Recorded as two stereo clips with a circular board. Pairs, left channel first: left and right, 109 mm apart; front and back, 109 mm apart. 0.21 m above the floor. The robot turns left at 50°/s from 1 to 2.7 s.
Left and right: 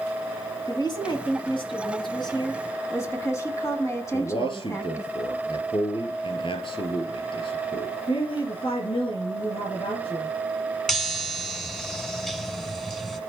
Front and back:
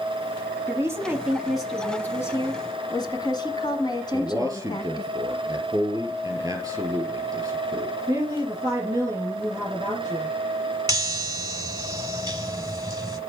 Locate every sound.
0.7 s a woman speaking: 120° left, 1.7 m; by 5.1 s 35° left, 1.7 m
4.1 s a man speaking: 120° left, 3.5 m
8.1 s a woman speaking: 115° left, 5 m
10.9 s a chime: 175° left, 1.0 m